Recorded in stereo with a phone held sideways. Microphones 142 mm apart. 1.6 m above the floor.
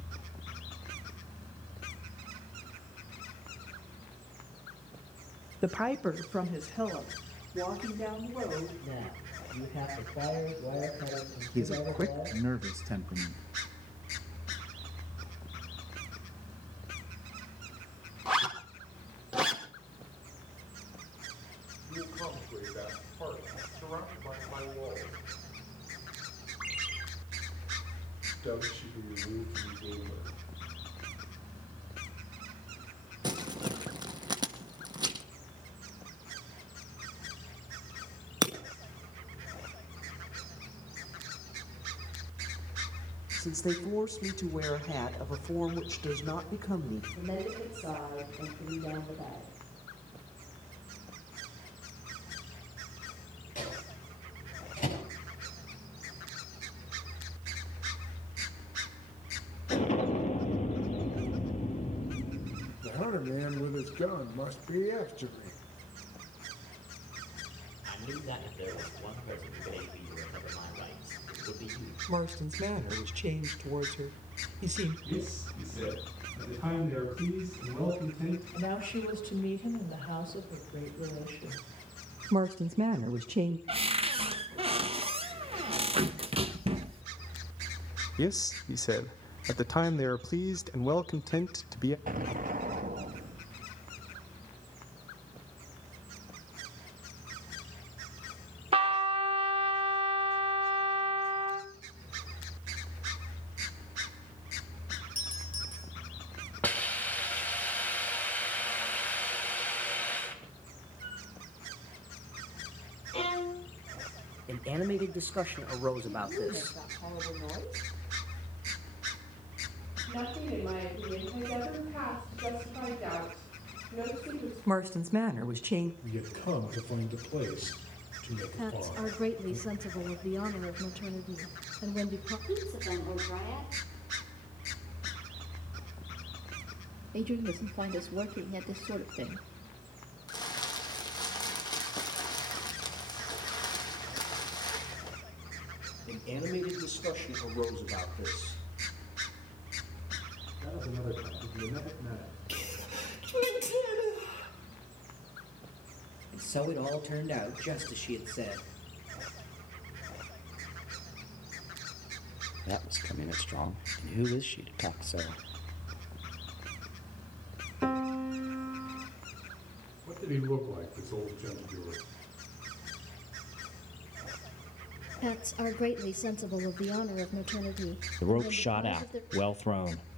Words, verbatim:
The piper from his hillock, walking down the road. Now, you have the fire wire cutter. He has a quick, nervous temperament. You'll probably that part surrounded by high walls. Dogs should be removed from the game. Since they force me to wear a hat of a form which does not become me. The mendicant sighed and threw down the bag. The hunter man with his gun must be after me. I knew that if there was one person who could aid me to recover my rights, it would be you. Marston's manner was changed towards her. He seemed... Yes, he said. At the time they are pleased and well content. And now she was to meet him in the house of her great relation. Marston's manner was changed. Yes, he said. At the time they are pleased and well content to be... An animated discussion arose about this. That horrible noise? Nothing, in my opinion, has ever passed to justify doubt. No secrets. Marston's manner was changed. We have come to find a place to make a Cats farm. Are greatly sensible of the honor of maternity, and when deprived of them, O'Brien. Adrian doesn't find us working at this sort of thing. An animated discussion arose about this. That was another type of genetic matter. And so it all turned out just as she had said. That was coming in strong. And who is she to talk so? What did he look like, this old gent of yours? Pets are greatly sensible of the honor of maternity. The rope shot out, well thrown.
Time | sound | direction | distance
5.6 | a woman speaking | 10° right (ahead or behind) | 0.5 m
8.8 | a man speaking | 75° left (ahead or behind) | 6.5 m
11.5 | a man speaking | 20° right (ahead or behind) | 1.2 m
18.2 | a zipper | 5° right (ahead or behind) | 3 m
21.9 | a man speaking | 15° left (ahead or behind) | 5.5 m
26.6 | a ringtone | 10° right (ahead or behind) | 1.9 m
28.4 | a man speaking | 35° left (ahead or behind) | 7 m
33.2 | crumpling | 30° right (ahead or behind) | 1.1 m
38.4 | breaking glass | 30° right (ahead or behind) | 1.4 m
43.4 | a woman speaking | 25° left (ahead or behind) | 2 m
47.1 | a woman speaking | 20° left (ahead or behind) | 7 m
53.5 | a microwave | 65° left (ahead or behind) | 8 m
59.7 | an explosion | 55° left (ahead or behind) | 1.5 m
62.8 | a man speaking | 50° left (ahead or behind) | 2 m
67.8 | a man speaking | 65° left (ahead or behind) | 4.5 m
72.1 | a woman speaking | 55° right (ahead or behind) | 1.3 m
75.0 | a man speaking | 5° right (ahead or behind) | 9.5 m
78.5 | a woman speaking | 75° left (ahead or behind) | 5 m
82.3 | a woman speaking | 50° right (ahead or behind) | 0.7 m
83.7 | a cupboard door | 40° right (ahead or behind) | 0.8 m
88.2 | a man speaking | 25° left (ahead or behind) | 0.5 m
92.1 | an explosion | 75° right (ahead or behind) | 0.8 m
98.7 | a trumpet | 40° right (ahead or behind) | 1.1 m
105.2 | a doorbell | 35° left (ahead or behind) | 7.5 m
106.6 | a hiss | 15° left (ahead or behind) | 2.0 m
111.0 | a flute | 30° left (ahead or behind) | 8 m
113.1 | a violin | 45° left (ahead or behind) | 0.8 m
114.5 | a man speaking | 15° right (ahead or behind) | 1.0 m
116.0 | a woman speaking | 25° left (ahead or behind) | 3 m
120.1 | a woman speaking | 5° left (ahead or behind) | 8 m
124.7 | a woman speaking | 15° right (ahead or behind) | 1.4 m
126.0 | a man speaking | 80° left | 4 m
128.6 | a woman speaking | 5° left (ahead or behind) | 2 m
132.5 | a woman speaking | 25° left (ahead or behind) | 5 m
137.1 | a woman speaking | 65° right (ahead or behind) | 0.9 m
140.3 | crumpling | 30° left (ahead or behind) | 1.5 m
146.1 | a man speaking | 55° left (ahead or behind) | 3.5 m
150.6 | a man speaking | 20° right (ahead or behind) | 4.5 m
152.5 | a sneeze | 55° left (ahead or behind) | 3 m
156.3 | a man speaking | 65° left (ahead or behind) | 2 m
162.7 | a man speaking | 65° left (ahead or behind) | 0.7 m
167.8 | a piano | 10° right (ahead or behind) | 1.3 m
170.1 | a man speaking | 15° right (ahead or behind) | 5.5 m
175.2 | a woman speaking | 65° left (ahead or behind) | 0.9 m
178.2 | a man speaking | 50° left (ahead or behind) | 0.5 m